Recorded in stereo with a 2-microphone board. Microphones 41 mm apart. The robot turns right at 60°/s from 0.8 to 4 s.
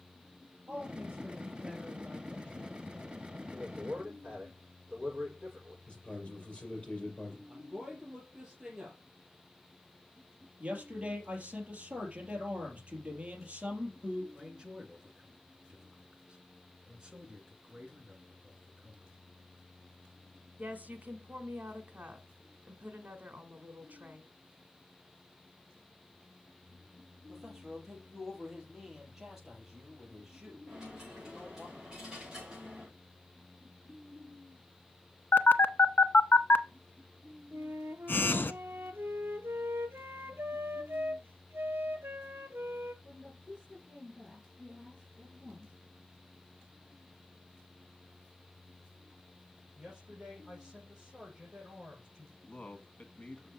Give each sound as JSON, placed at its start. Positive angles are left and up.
{"t": 0.7, "sound": "a woman speaking", "azimuth_deg": -55, "distance_m": 3.5}
{"t": 3.5, "sound": "a man speaking", "side_deg": 15, "distance_m": 7.5}
{"t": 5.9, "sound": "a man speaking", "side_deg": 30, "distance_m": 5.5}
{"t": 7.5, "sound": "a woman speaking", "side_deg": -10, "distance_m": 4.5}
{"t": 10.6, "sound": "a man speaking", "side_deg": -30, "distance_m": 4.0}
{"t": 14.3, "sound": "a man speaking", "side_deg": -20, "distance_m": 3.0}
{"t": 20.6, "sound": "a woman speaking", "side_deg": -40, "distance_m": 1.6}
{"t": 27.3, "sound": "a man speaking", "side_deg": -10, "distance_m": 7.0}
{"t": 30.7, "sound": "a dropped coin", "side_deg": -15, "distance_m": 6.0}
{"t": 35.3, "sound": "a phone buzzing", "side_deg": 60, "distance_m": 0.7}
{"t": 37.5, "sound": "a flute", "side_deg": -80, "distance_m": 0.8}
{"t": 43.0, "sound": "a woman speaking", "side_deg": 5, "distance_m": 3.5}
{"t": 49.8, "sound": "a man speaking", "side_deg": 0, "distance_m": 7.0}
{"t": 52.4, "sound": "a man speaking", "side_deg": 40, "distance_m": 1.6}